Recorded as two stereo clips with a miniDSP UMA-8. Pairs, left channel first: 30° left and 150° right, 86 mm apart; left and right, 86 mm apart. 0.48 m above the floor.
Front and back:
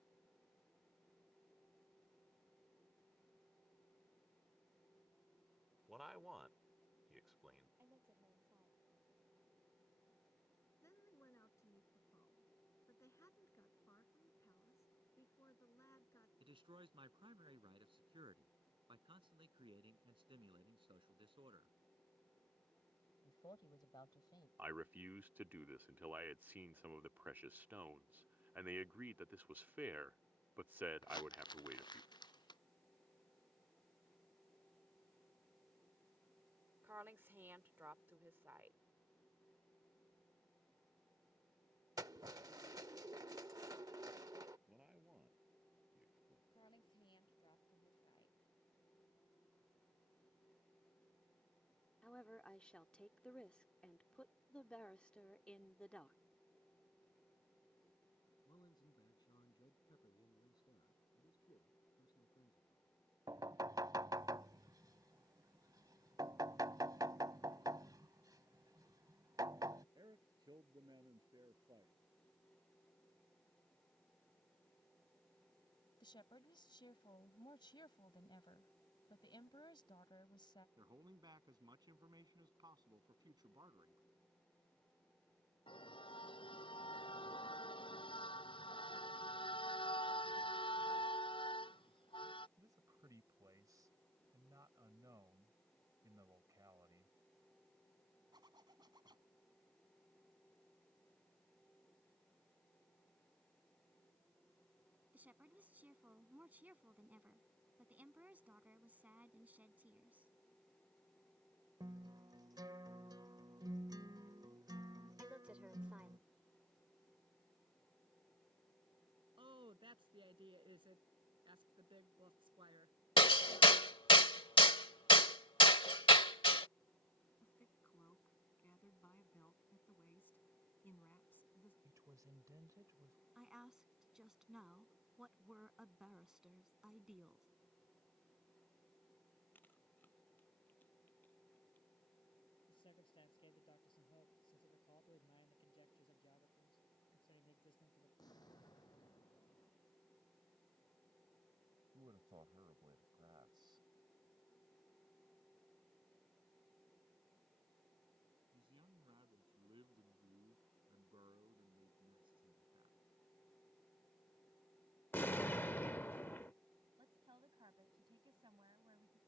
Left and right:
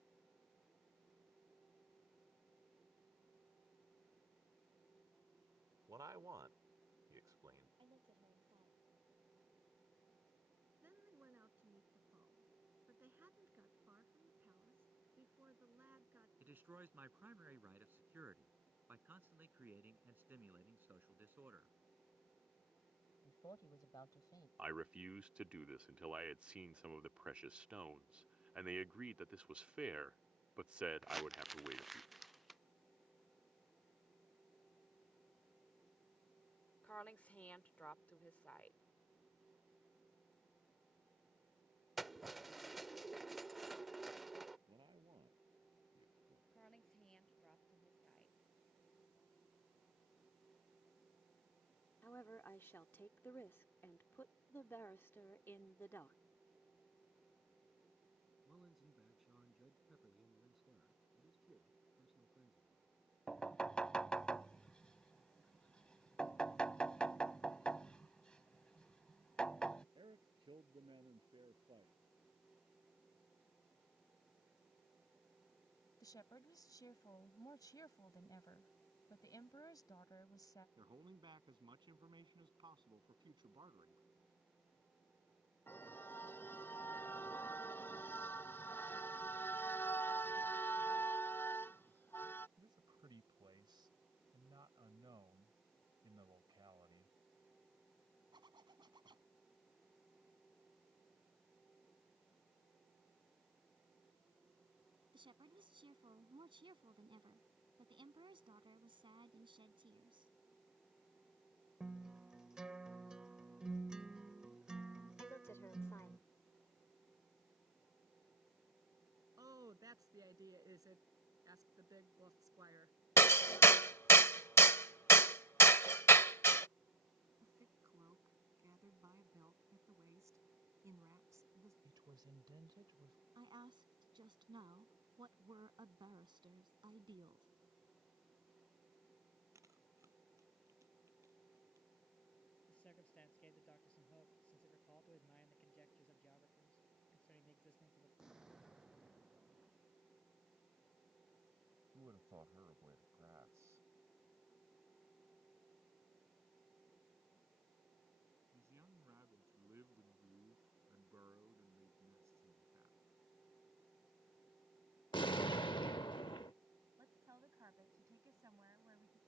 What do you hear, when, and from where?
5.9 s a man speaking: 60° right
7.8 s a woman speaking: 85° right
10.8 s a woman speaking: 25° right
16.4 s a man speaking: 155° right
23.2 s a woman speaking: 55° left
24.6 s a man speaking: 140° right
31.0 s crumpling: straight ahead
36.8 s a woman speaking: 155° left
42.0 s keys jangling: straight behind
44.7 s a man speaking: 70° right
46.5 s a woman speaking: 5° left
52.0 s a woman speaking: 95° left
58.5 s a man speaking: straight ahead
63.3 s knocking: 170° left
70.0 s a man speaking: 110° right
76.0 s a woman speaking: 50° left
80.8 s a man speaking: 115° right
85.7 s a car horn: 25° left
92.6 s a man speaking: 110° right
98.3 s a zipper: 115° right
105.1 s a woman speaking: 75° right
111.8 s a guitar: 170° right
115.2 s a woman speaking: 140° left
119.4 s a woman speaking: 135° right
123.2 s hammering: 30° left
127.4 s a woman speaking: 35° right
131.8 s a woman speaking: 105° right
133.3 s a woman speaking: 65° right
139.6 s chewing: 40° right
142.7 s a man speaking: 15° left
148.2 s an explosion: 10° right
151.9 s a man speaking: 140° right
158.5 s a man speaking: 145° right
165.1 s an explosion: 95° left
167.0 s a woman speaking: 140° right